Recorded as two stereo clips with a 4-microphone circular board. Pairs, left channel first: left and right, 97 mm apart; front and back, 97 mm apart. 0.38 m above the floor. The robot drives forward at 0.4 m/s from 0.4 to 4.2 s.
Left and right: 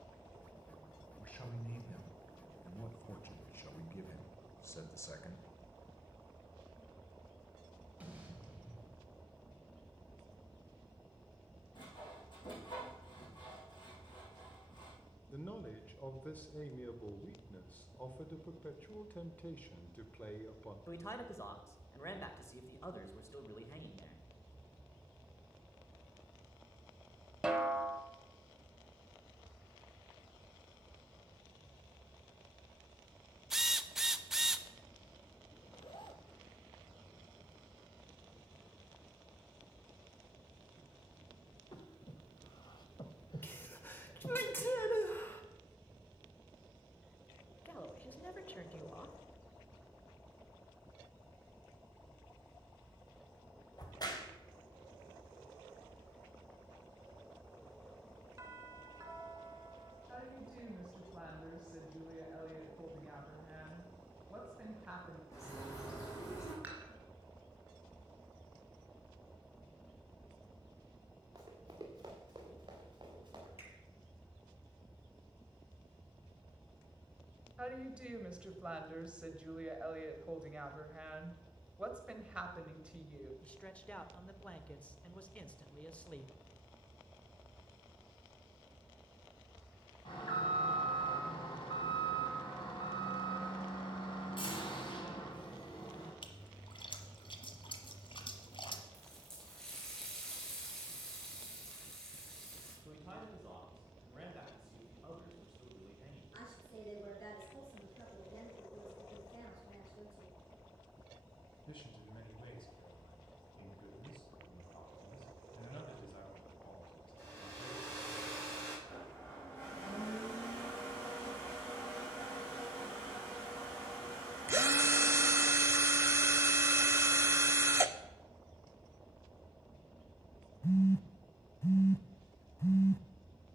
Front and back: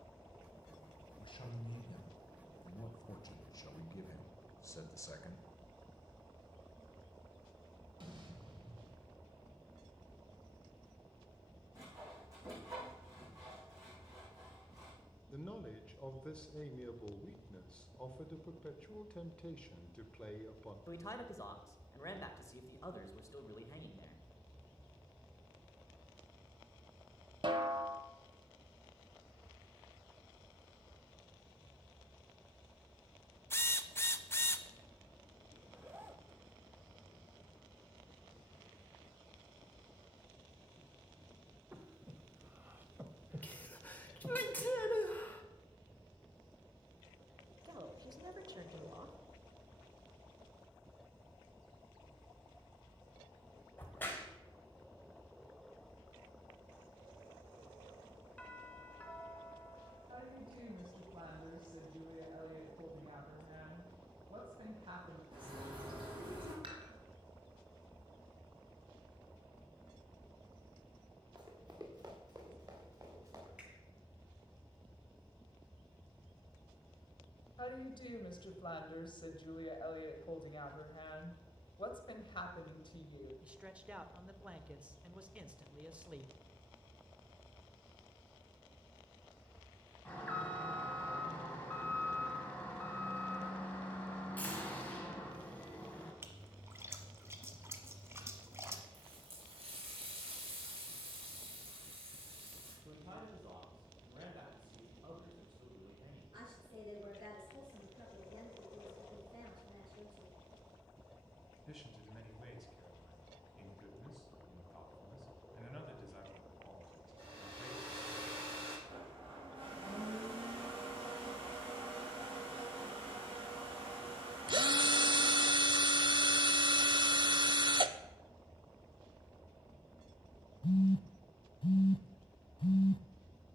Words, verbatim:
What shall we name him, and what fortune shall we give him? Said the second. The knowledge of this amiable weakness offered a perpetual temptation to play upon. So he tied up his ox and ran back to see if the others were still really hanging there. Galloway has never turned you off. How do you do, Mister Flanders? Said Julia Elliott, holding out her hand. What's been happening? How do you do, Mister Flanders? Said Julia Elliott, holding out her hand. What's been happening to you? He stretched out on the blankets and was instantly asleep. So he tied his ox and ran back to see if others were still really hanging. I should say they were about as close on the couple of identical things that we found to match those two. Conditions in many ways, Caroline. In goodness, in thoughtfulness, and another desirable qualities.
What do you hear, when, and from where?
1.2 s a man speaking: 15° left, 2 m; by 5.5 s 45° left, 1.2 m
8.0 s an explosion: 160° right, 2.5 m
11.8 s sawing: 125° left, 6.5 m
15.3 s a man speaking: 55° left, 1.0 m
20.9 s a man speaking: 45° left, 1.5 m
27.4 s a snare drum: 170° right, 1.4 m
33.5 s a drill: 10° right, 0.7 m
35.6 s a zipper: 115° left, 1.0 m
41.7 s breathing: 115° left, 1.1 m
43.4 s a sneeze: 50° left, 1.2 m
47.6 s a woman speaking: 155° left, 1.3 m
53.8 s a crack: 65° left, 2 m
58.4 s a doorbell: 65° right, 2 m
60.1 s a woman speaking: 170° right, 2 m
65.3 s a bird: 150° left, 7 m
66.6 s dishes clattering: 160° right, 3 m
71.3 s running footsteps: 140° right, 3 m; by 73.5 s 130° right, 4.5 m
73.6 s a finger snap: 100° left, 7.5 m
77.6 s a woman speaking: 10° right, 1.5 m
83.4 s a man speaking: 130° left, 1.0 m
90.0 s an alarm: 70° left, 2.5 m
96.2 s a splash: 115° left, 1.4 m
98.9 s a running tap: 175° left, 4 m
102.8 s a man speaking: 170° right, 2 m
106.3 s a woman speaking: 145° left, 6.5 m
111.7 s a man speaking: 95° left, 2.5 m
117.2 s a hair dryer: 160° left, 8 m
118.9 s a blender: 155° left, 5.5 m
124.5 s a drill: 150° right, 0.6 m
130.6 s a phone buzzing: 30° left, 0.6 m